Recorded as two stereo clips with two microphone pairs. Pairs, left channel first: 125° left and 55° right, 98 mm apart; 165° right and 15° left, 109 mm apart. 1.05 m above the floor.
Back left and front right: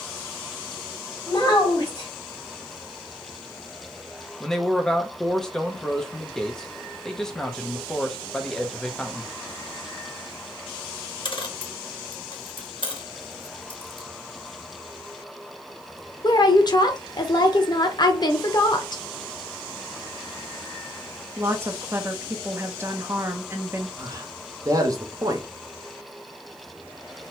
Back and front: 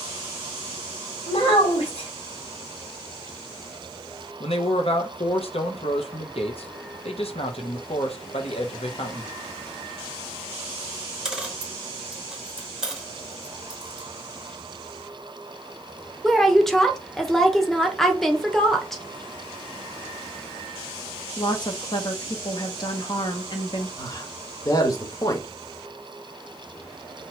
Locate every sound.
1.3 s a child speaking: 165° left, 2 m
4.4 s a man speaking: 155° right, 0.9 m
11.2 s a dropped coin: 100° left, 0.9 m
16.2 s a woman speaking: 110° left, 0.9 m
21.4 s a woman speaking: 120° right, 0.9 m
24.0 s a man speaking: 105° right, 1.2 m